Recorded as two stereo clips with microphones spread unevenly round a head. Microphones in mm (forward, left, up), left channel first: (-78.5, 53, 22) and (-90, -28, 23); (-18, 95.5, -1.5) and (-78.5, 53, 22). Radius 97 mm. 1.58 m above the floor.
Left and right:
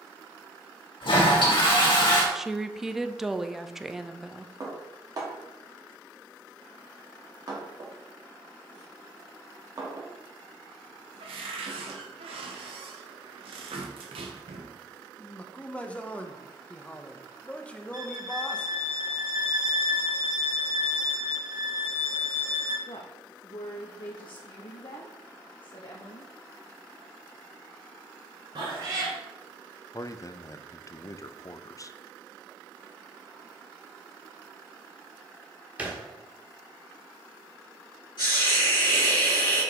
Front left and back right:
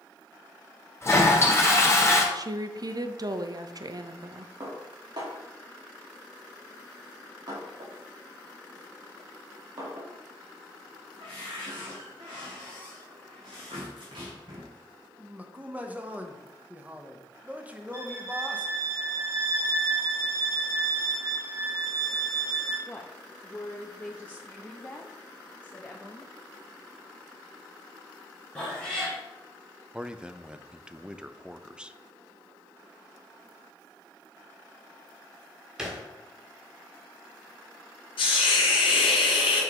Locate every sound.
1.0 s a toilet flushing: 95° left, 2.5 m
2.4 s a woman speaking: 175° left, 0.7 m
4.6 s dishes clattering: 135° right, 2 m
11.2 s a cupboard door: 85° right, 1.3 m
15.2 s a man speaking: 155° left, 1.2 m
17.9 s a violin: 130° right, 2.5 m
22.9 s a woman speaking: 105° left, 1.0 m
28.6 s a cat meowing: 60° right, 2 m
29.9 s a man speaking: 130° left, 0.7 m
35.8 s a thud: 150° right, 1.2 m
38.2 s a hiss: 25° left, 3 m